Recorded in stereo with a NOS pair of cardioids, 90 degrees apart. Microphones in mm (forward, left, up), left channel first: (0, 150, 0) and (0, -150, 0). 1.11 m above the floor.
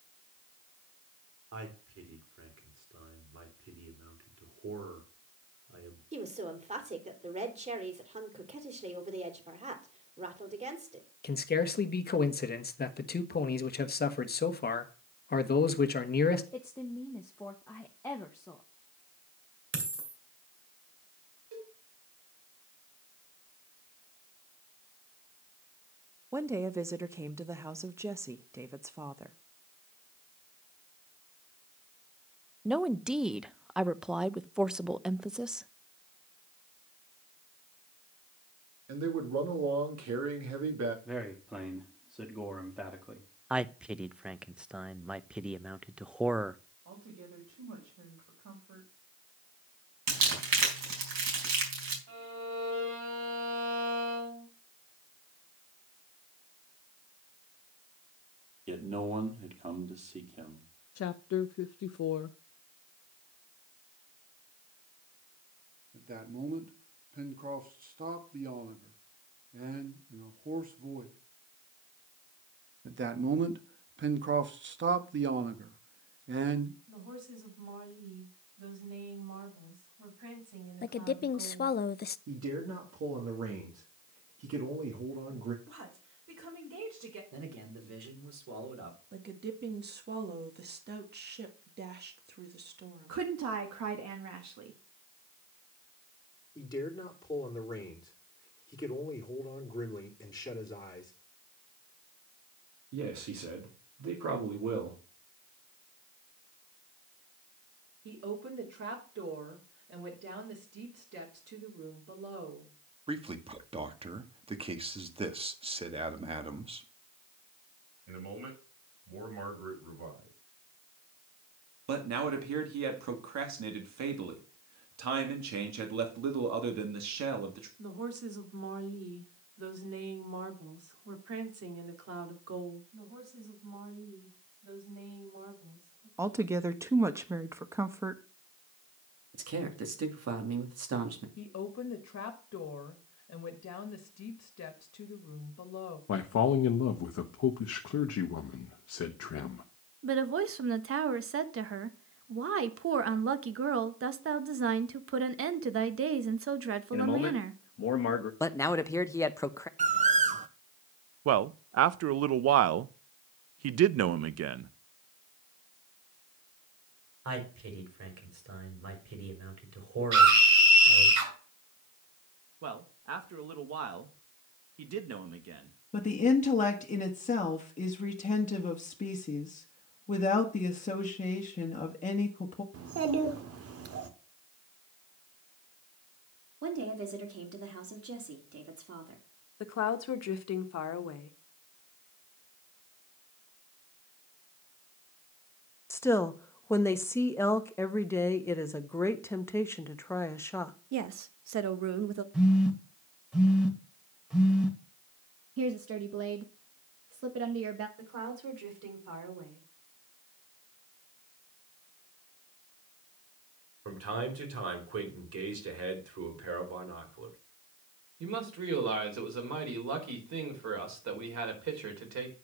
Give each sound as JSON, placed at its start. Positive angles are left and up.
{"t": 1.5, "sound": "a man speaking", "azimuth_deg": -50, "distance_m": 4.0}
{"t": 6.1, "sound": "a woman speaking", "azimuth_deg": -20, "distance_m": 3.0}
{"t": 11.2, "sound": "a man speaking", "azimuth_deg": 35, "distance_m": 1.3}
{"t": 16.5, "sound": "a woman speaking", "azimuth_deg": 10, "distance_m": 1.2}
{"t": 19.7, "sound": "a dropped coin", "azimuth_deg": -45, "distance_m": 2.5}
{"t": 21.5, "sound": "a cowbell", "azimuth_deg": -70, "distance_m": 5.0}
{"t": 26.3, "sound": "a woman speaking", "azimuth_deg": -10, "distance_m": 0.9}
{"t": 32.6, "sound": "a woman speaking", "azimuth_deg": 0, "distance_m": 0.6}
{"t": 38.9, "sound": "a man speaking", "azimuth_deg": -65, "distance_m": 2.5}
{"t": 41.0, "sound": "a man speaking", "azimuth_deg": 0, "distance_m": 1.7}
{"t": 43.5, "sound": "a man speaking", "azimuth_deg": -5, "distance_m": 0.6}
{"t": 46.9, "sound": "a woman speaking", "azimuth_deg": -65, "distance_m": 5.0}
{"t": 50.1, "sound": "crumpling", "azimuth_deg": -65, "distance_m": 4.0}
{"t": 52.1, "sound": "a violin", "azimuth_deg": -65, "distance_m": 4.0}
{"t": 58.7, "sound": "a man speaking", "azimuth_deg": -20, "distance_m": 2.5}
{"t": 61.0, "sound": "a woman speaking", "azimuth_deg": 55, "distance_m": 0.7}
{"t": 65.9, "sound": "a man speaking", "azimuth_deg": -30, "distance_m": 2.5}
{"t": 72.8, "sound": "a man speaking", "azimuth_deg": -40, "distance_m": 1.3}
{"t": 76.9, "sound": "a woman speaking", "azimuth_deg": -60, "distance_m": 5.5}
{"t": 80.8, "sound": "a woman speaking", "azimuth_deg": 35, "distance_m": 0.6}
{"t": 82.3, "sound": "a man speaking", "azimuth_deg": -55, "distance_m": 2.5}
{"t": 85.7, "sound": "a woman speaking", "azimuth_deg": -65, "distance_m": 4.5}
{"t": 87.3, "sound": "a man speaking", "azimuth_deg": -65, "distance_m": 4.0}
{"t": 89.1, "sound": "a woman speaking", "azimuth_deg": -35, "distance_m": 2.0}
{"t": 93.1, "sound": "a woman speaking", "azimuth_deg": -60, "distance_m": 1.7}
{"t": 96.5, "sound": "a man speaking", "azimuth_deg": 15, "distance_m": 3.0}
{"t": 102.9, "sound": "a man speaking", "azimuth_deg": -70, "distance_m": 3.5}
{"t": 108.0, "sound": "a woman speaking", "azimuth_deg": -55, "distance_m": 3.5}
{"t": 113.1, "sound": "a man speaking", "azimuth_deg": -20, "distance_m": 1.6}
{"t": 118.1, "sound": "a man speaking", "azimuth_deg": -70, "distance_m": 6.0}
{"t": 121.9, "sound": "a man speaking", "azimuth_deg": -65, "distance_m": 2.0}
{"t": 127.8, "sound": "a woman speaking", "azimuth_deg": -50, "distance_m": 2.5}
{"t": 132.9, "sound": "a woman speaking", "azimuth_deg": -70, "distance_m": 6.5}
{"t": 136.2, "sound": "a woman speaking", "azimuth_deg": -10, "distance_m": 1.2}
{"t": 139.3, "sound": "a man speaking", "azimuth_deg": -55, "distance_m": 2.5}
{"t": 141.4, "sound": "a woman speaking", "azimuth_deg": 55, "distance_m": 1.6}
{"t": 146.1, "sound": "a man speaking", "azimuth_deg": 55, "distance_m": 0.9}
{"t": 150.0, "sound": "a woman speaking", "azimuth_deg": -45, "distance_m": 1.1}
{"t": 156.9, "sound": "a man speaking", "azimuth_deg": 50, "distance_m": 1.0}
{"t": 158.4, "sound": "a man speaking", "azimuth_deg": 10, "distance_m": 0.8}
{"t": 159.8, "sound": "a bird", "azimuth_deg": -25, "distance_m": 0.7}
{"t": 161.2, "sound": "a man speaking", "azimuth_deg": -55, "distance_m": 0.6}
{"t": 167.2, "sound": "a man speaking", "azimuth_deg": -60, "distance_m": 5.0}
{"t": 170.1, "sound": "a scream", "azimuth_deg": -70, "distance_m": 7.0}
{"t": 172.6, "sound": "a man speaking", "azimuth_deg": -60, "distance_m": 1.6}
{"t": 175.9, "sound": "a woman speaking", "azimuth_deg": 25, "distance_m": 1.4}
{"t": 182.7, "sound": "a child speaking", "azimuth_deg": -55, "distance_m": 1.7}
{"t": 186.6, "sound": "a woman speaking", "azimuth_deg": -50, "distance_m": 3.5}
{"t": 189.6, "sound": "a woman speaking", "azimuth_deg": 60, "distance_m": 1.3}
{"t": 195.9, "sound": "a woman speaking", "azimuth_deg": 10, "distance_m": 1.2}
{"t": 200.9, "sound": "a woman speaking", "azimuth_deg": -60, "distance_m": 1.1}
{"t": 202.3, "sound": "a phone buzzing", "azimuth_deg": 0, "distance_m": 2.5}
{"t": 205.6, "sound": "a woman speaking", "azimuth_deg": -50, "distance_m": 1.3}
{"t": 208.0, "sound": "a woman speaking", "azimuth_deg": -70, "distance_m": 4.0}
{"t": 213.8, "sound": "a man speaking", "azimuth_deg": -55, "distance_m": 4.0}
{"t": 218.2, "sound": "a man speaking", "azimuth_deg": -65, "distance_m": 4.0}